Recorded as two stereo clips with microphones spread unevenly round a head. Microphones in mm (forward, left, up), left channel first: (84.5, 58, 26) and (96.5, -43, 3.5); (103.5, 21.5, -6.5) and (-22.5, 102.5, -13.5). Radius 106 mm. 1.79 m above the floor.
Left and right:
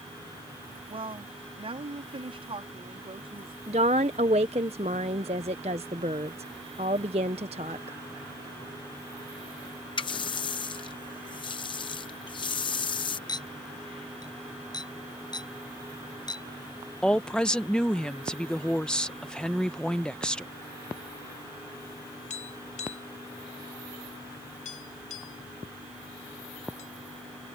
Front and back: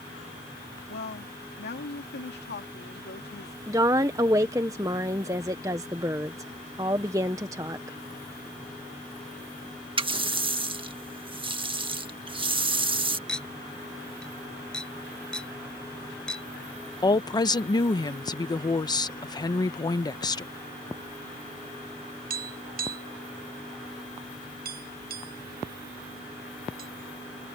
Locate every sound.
0.9 s a woman speaking: 50° right
3.7 s a woman speaking: 140° right
10.0 s a running tap: 95° left
13.3 s a clink: 50° left
17.0 s a woman speaking: 25° left
22.3 s tapping: 130° left